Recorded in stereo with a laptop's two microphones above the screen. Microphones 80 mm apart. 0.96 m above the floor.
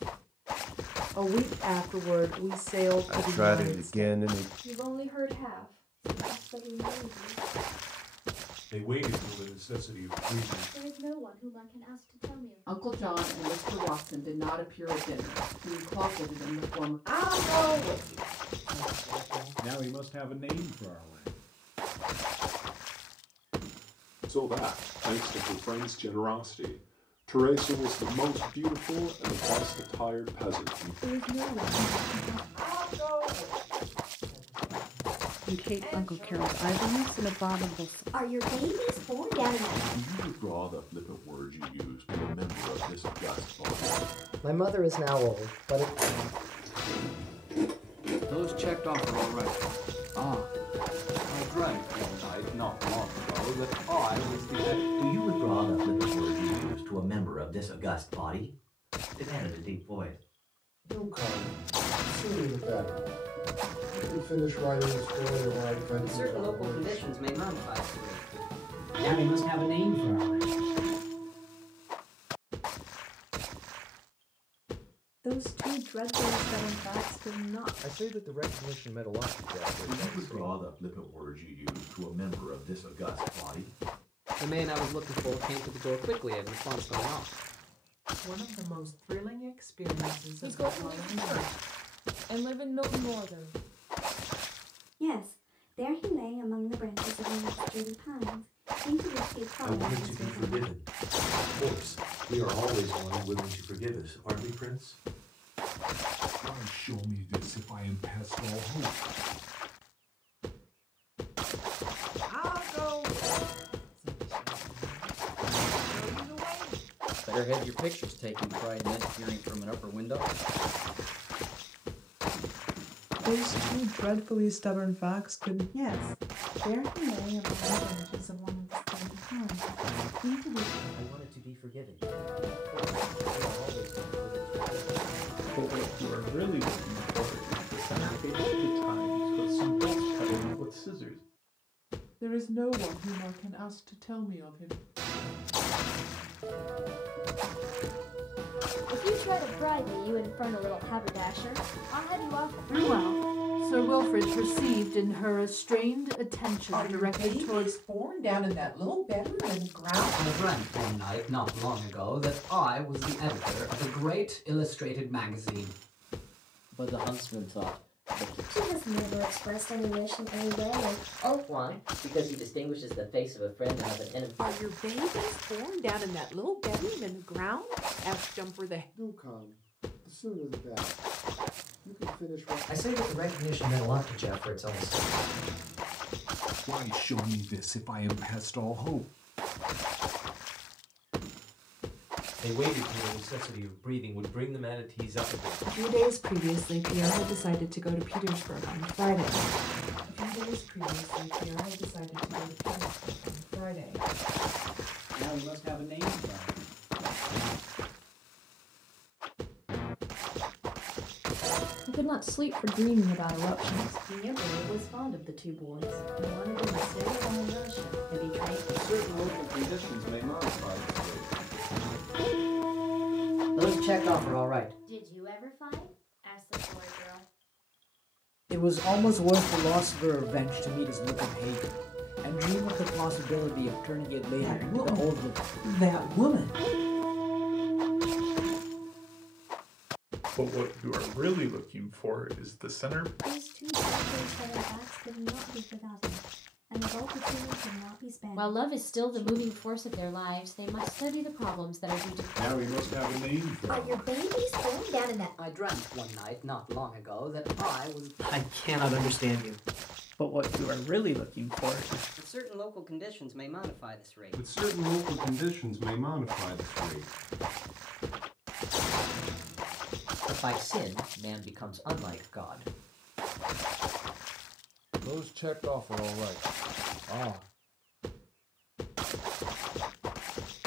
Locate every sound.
1.2 s a woman speaking: 35° right (ahead or behind), 0.7 m
3.1 s a man speaking: 25° right (ahead or behind), 0.6 m
4.6 s a woman speaking: 55° left (ahead or behind), 2.5 m
8.7 s a man speaking: 40° left (ahead or behind), 3 m
10.7 s a woman speaking: 15° left (ahead or behind), 3.5 m
12.7 s a woman speaking: 25° left (ahead or behind), 2 m
17.1 s a woman speaking: 20° left (ahead or behind), 3 m
19.6 s a man speaking: 20° left (ahead or behind), 0.6 m
24.3 s a man speaking: 60° left (ahead or behind), 1.8 m
31.0 s a woman speaking: 60° left (ahead or behind), 0.7 m
32.5 s a woman speaking: 30° left (ahead or behind), 3.5 m
35.5 s a woman speaking: 20° left (ahead or behind), 0.5 m
38.1 s a woman speaking: 20° left (ahead or behind), 3.5 m
39.9 s a man speaking: 75° left (ahead or behind), 1.0 m
44.4 s a man speaking: 35° right (ahead or behind), 0.6 m
46.0 s chewing: centre (ahead or behind), 1.6 m
48.3 s a man speaking: 5° right (ahead or behind), 1.1 m
51.3 s a man speaking: 40° left (ahead or behind), 1.2 m
55.0 s a man speaking: 10° right (ahead or behind), 2.5 m
60.9 s a man speaking: 50° left (ahead or behind), 2.5 m
66.0 s a man speaking: 10° right (ahead or behind), 2 m
69.0 s a man speaking: 40° left (ahead or behind), 3 m
75.2 s a woman speaking: 20° left (ahead or behind), 1.3 m
77.8 s a man speaking: 10° right (ahead or behind), 0.6 m
79.8 s a man speaking: 15° right (ahead or behind), 2.5 m
84.4 s a man speaking: 10° right (ahead or behind), 0.6 m
88.2 s a woman speaking: 25° right (ahead or behind), 1.0 m
90.4 s a woman speaking: 60° right (ahead or behind), 0.6 m
95.0 s a woman speaking: 15° right (ahead or behind), 1.1 m
99.6 s a man speaking: 5° left (ahead or behind), 2.5 m
106.4 s a man speaking: 30° right (ahead or behind), 1.8 m
112.3 s a woman speaking: 5° left (ahead or behind), 1.5 m
117.3 s a man speaking: centre (ahead or behind), 0.8 m
123.2 s a woman speaking: 5° right (ahead or behind), 0.9 m
125.7 s a woman speaking: 50° left (ahead or behind), 1.2 m
130.9 s a man speaking: 40° right (ahead or behind), 0.8 m
135.6 s a man speaking: 55° left (ahead or behind), 0.9 m
142.2 s a woman speaking: 40° left (ahead or behind), 1.1 m
148.9 s a woman speaking: 55° left (ahead or behind), 0.7 m
152.7 s a woman speaking: 20° left (ahead or behind), 0.8 m
156.7 s a woman speaking: 25° left (ahead or behind), 3.5 m
160.2 s a man speaking: centre (ahead or behind), 3.5 m
166.7 s a man speaking: 70° left (ahead or behind), 1.1 m
168.5 s a woman speaking: 65° left (ahead or behind), 2 m
171.5 s a man speaking: 55° left (ahead or behind), 1.9 m
174.4 s a woman speaking: 20° right (ahead or behind), 0.6 m
178.9 s a man speaking: 60° left (ahead or behind), 1.7 m
182.7 s a man speaking: 80° left, 3 m
186.7 s a man speaking: 35° left (ahead or behind), 0.6 m
192.4 s a man speaking: 10° right (ahead or behind), 3 m
195.7 s a woman speaking: 5° left (ahead or behind), 0.8 m
200.1 s a woman speaking: 15° right (ahead or behind), 3 m
205.2 s a man speaking: 30° left (ahead or behind), 1.7 m
211.9 s a woman speaking: 60° left (ahead or behind), 0.5 m
214.1 s a woman speaking: 15° right (ahead or behind), 1.2 m
218.7 s a man speaking: 50° left (ahead or behind), 2.5 m
223.6 s a man speaking: 20° right (ahead or behind), 2.5 m
224.9 s a woman speaking: 75° left (ahead or behind), 2.5 m
228.5 s a man speaking: 35° left (ahead or behind), 0.6 m
234.4 s a woman speaking: 65° left (ahead or behind), 1.9 m
240.4 s a man speaking: 30° right (ahead or behind), 0.9 m
243.2 s a woman speaking: 40° right (ahead or behind), 1.2 m
248.4 s a woman speaking: 50° left (ahead or behind), 0.9 m
252.4 s a man speaking: centre (ahead or behind), 1.2 m
253.7 s a woman speaking: 25° right (ahead or behind), 0.8 m
255.4 s a man speaking: 35° left (ahead or behind), 1.3 m
258.2 s a man speaking: 20° left (ahead or behind), 1.0 m
260.2 s a man speaking: 30° left (ahead or behind), 0.7 m
262.2 s a man speaking: 5° left (ahead or behind), 0.9 m
264.4 s a man speaking: 20° right (ahead or behind), 3 m
270.3 s a man speaking: 45° right (ahead or behind), 1.1 m
275.1 s a man speaking: 65° right (ahead or behind), 0.5 m